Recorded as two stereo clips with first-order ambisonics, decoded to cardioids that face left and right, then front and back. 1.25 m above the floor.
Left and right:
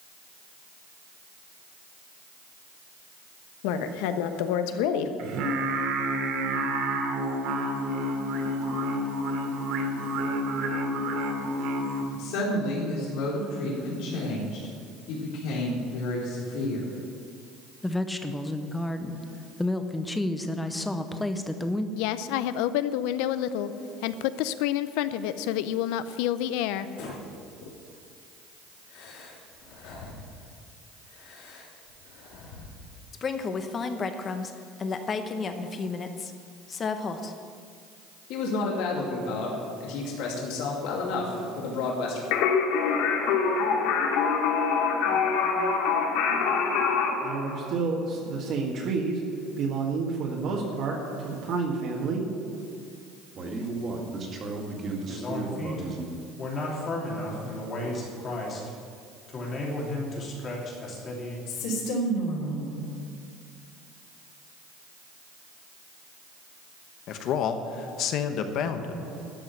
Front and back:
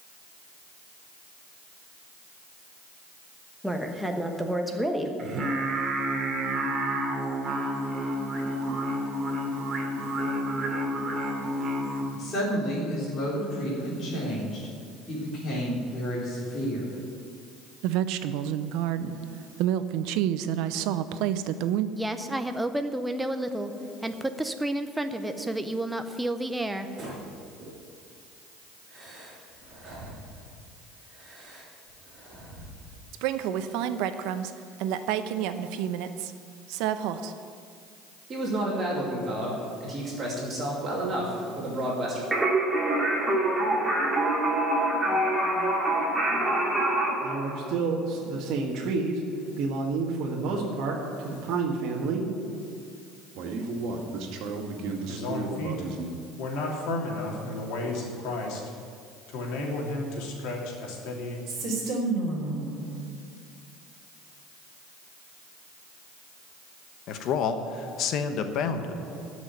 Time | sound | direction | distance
3.6 | a woman speaking | 90° left | 1.0 m
5.2 | singing | 115° right | 1.8 m
12.1 | a woman speaking | 70° left | 4 m
17.8 | a woman speaking | 170° left | 0.7 m
22.0 | a woman speaking | 95° left | 0.5 m
27.0 | breathing | 110° left | 4.5 m
33.1 | a woman speaking | 155° left | 0.8 m
38.3 | a man speaking | 115° left | 2.5 m
42.3 | singing | 100° left | 2 m
47.2 | a man speaking | 135° right | 1.6 m
53.4 | a man speaking | 155° right | 2 m
55.1 | a man speaking | 30° left | 3 m
61.5 | a woman speaking | 115° left | 3.5 m
67.1 | a man speaking | 45° left | 1.1 m